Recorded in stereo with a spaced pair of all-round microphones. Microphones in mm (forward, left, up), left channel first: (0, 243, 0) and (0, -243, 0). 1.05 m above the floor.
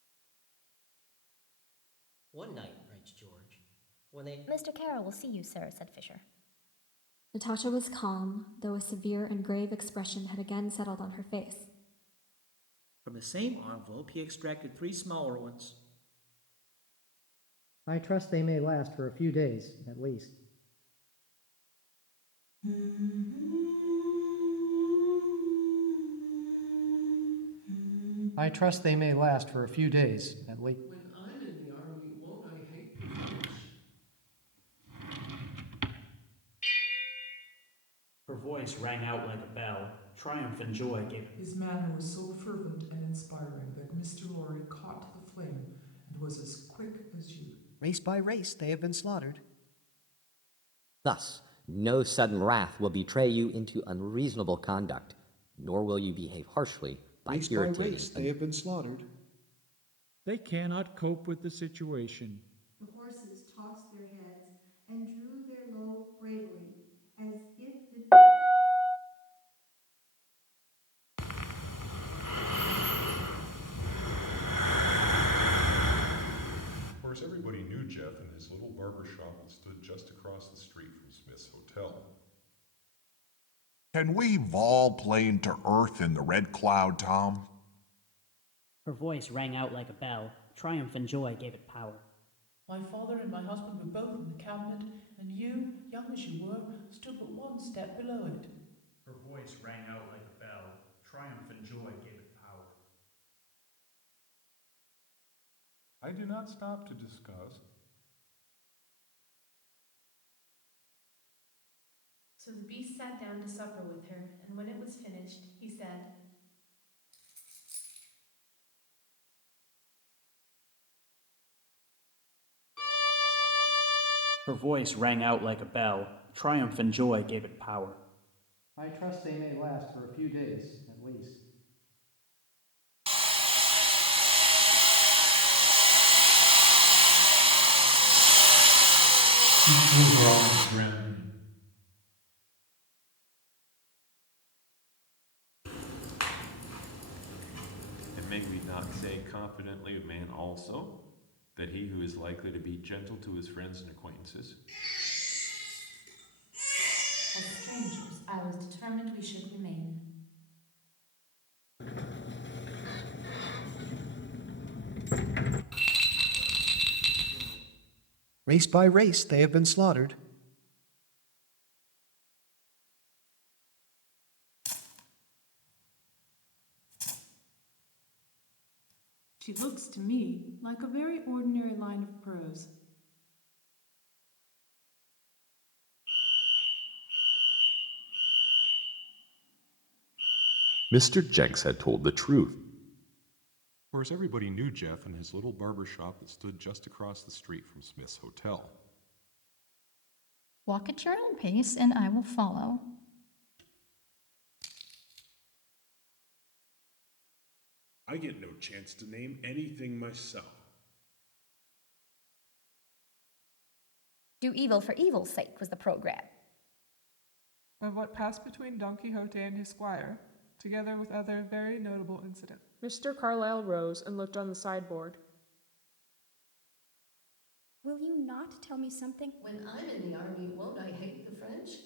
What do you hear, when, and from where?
2.3 s a man speaking: centre (ahead or behind), 4 m
4.5 s a woman speaking: 70° left (ahead or behind), 0.9 m
7.3 s a woman speaking: 10° left (ahead or behind), 1.5 m
13.1 s a man speaking: 25° right (ahead or behind), 1.6 m
17.9 s a man speaking: 25° left (ahead or behind), 0.7 m
22.6 s singing: 55° left (ahead or behind), 7 m
28.4 s a man speaking: 55° right (ahead or behind), 1.1 m
30.9 s a woman speaking: 25° left (ahead or behind), 7.5 m
33.0 s a drawer: 40° right (ahead or behind), 1.1 m
36.6 s a bell: 15° left (ahead or behind), 3 m
38.3 s a man speaking: 15° left (ahead or behind), 4.5 m
41.4 s a woman speaking: 35° left (ahead or behind), 5.5 m
47.8 s a man speaking: 65° left (ahead or behind), 0.8 m
51.0 s a man speaking: 10° right (ahead or behind), 0.6 m
57.3 s a man speaking: 10° right (ahead or behind), 1.5 m
60.3 s a man speaking: 25° right (ahead or behind), 0.5 m
62.8 s a woman speaking: 30° right (ahead or behind), 9 m
68.1 s a piano: centre (ahead or behind), 0.8 m
71.2 s breathing: 40° left (ahead or behind), 1.9 m
77.0 s a man speaking: 85° left, 3.5 m
83.9 s a man speaking: 70° left (ahead or behind), 0.7 m
88.9 s a man speaking: 10° left (ahead or behind), 0.8 m
92.7 s a woman speaking: 85° right, 4.5 m
99.1 s a man speaking: 25° left (ahead or behind), 6 m
106.0 s a man speaking: 75° left (ahead or behind), 1.9 m
112.4 s a woman speaking: 80° left, 5.5 m
117.1 s a dropped coin: 65° right (ahead or behind), 5.5 m
122.8 s a violin: 40° left (ahead or behind), 0.9 m
124.5 s a man speaking: 10° right (ahead or behind), 1.2 m
128.8 s a man speaking: 55° left (ahead or behind), 3 m
133.1 s hammering: 10° right (ahead or behind), 2.5 m
139.7 s a man speaking: 50° right (ahead or behind), 5 m
145.7 s ticking: 30° left (ahead or behind), 4 m
148.2 s a man speaking: 55° left (ahead or behind), 1.8 m
154.7 s a baby crying: 30° left (ahead or behind), 9 m
157.3 s a woman speaking: 50° right (ahead or behind), 5.5 m
161.8 s a sliding door: 25° left (ahead or behind), 0.5 m
165.7 s a rattle: centre (ahead or behind), 3 m
168.5 s a man speaking: 80° right, 0.6 m
174.7 s crumpling: 55° left (ahead or behind), 1.5 m
179.4 s a woman speaking: 35° left (ahead or behind), 2 m
186.1 s a fire alarm: 35° left (ahead or behind), 4 m
190.9 s a man speaking: 10° right (ahead or behind), 0.6 m
193.9 s a man speaking: 45° right (ahead or behind), 0.8 m
200.7 s a woman speaking: 55° left (ahead or behind), 0.9 m
203.6 s a crack: 80° right, 2.5 m
208.1 s a man speaking: 20° right (ahead or behind), 1.8 m
214.4 s a woman speaking: 55° left (ahead or behind), 0.7 m
217.8 s a woman speaking: 55° right (ahead or behind), 1.0 m
222.8 s a woman speaking: 10° right (ahead or behind), 1.0 m
227.8 s a woman speaking: 65° right (ahead or behind), 1.7 m
229.4 s a woman speaking: 55° left (ahead or behind), 6 m